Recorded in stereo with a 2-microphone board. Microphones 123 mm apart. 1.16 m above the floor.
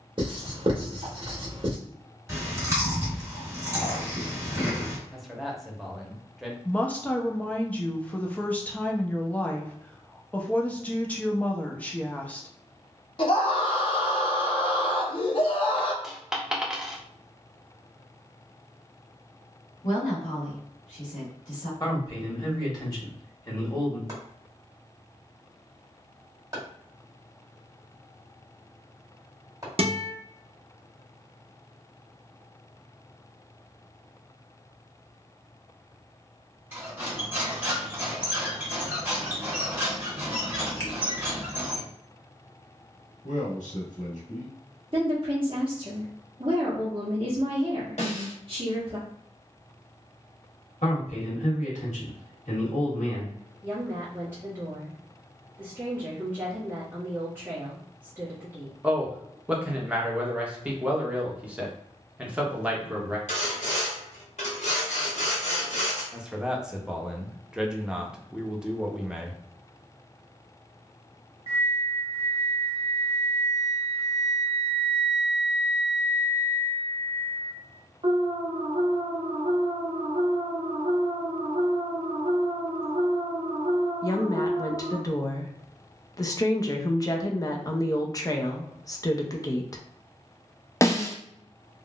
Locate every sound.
0.2 s writing: 45° right (ahead or behind), 1.2 m
2.3 s chewing: 25° right (ahead or behind), 1.8 m
5.1 s a man speaking: centre (ahead or behind), 0.8 m
6.7 s a woman speaking: 10° left (ahead or behind), 0.6 m
13.2 s a scream: 45° left (ahead or behind), 0.8 m
16.0 s a dropped coin: 5° right (ahead or behind), 0.5 m
19.8 s a woman speaking: 80° left, 1.7 m
21.8 s a man speaking: 30° left (ahead or behind), 1.3 m
24.1 s chopping: 30° right (ahead or behind), 1.9 m
29.8 s a guitar: 55° right (ahead or behind), 0.6 m
36.7 s cutlery clinking: 15° right (ahead or behind), 1.5 m
40.8 s a finger snap: 20° left (ahead or behind), 1.1 m
43.2 s a man speaking: 85° left, 1.6 m
44.9 s a woman speaking: 40° right (ahead or behind), 0.9 m
48.0 s a snare drum: 65° left (ahead or behind), 1.1 m
50.8 s a man speaking: 80° left, 1.5 m
53.6 s a woman speaking: 20° right (ahead or behind), 0.9 m
58.8 s a man speaking: 10° right (ahead or behind), 0.9 m
63.3 s sawing: 70° left (ahead or behind), 1.3 m
66.1 s a man speaking: 5° right (ahead or behind), 0.6 m
71.5 s a flute: 50° left (ahead or behind), 1.2 m
78.0 s an alarm: 50° right (ahead or behind), 0.6 m
84.0 s a woman speaking: 30° left (ahead or behind), 0.5 m
90.8 s a snare drum: 25° left (ahead or behind), 0.5 m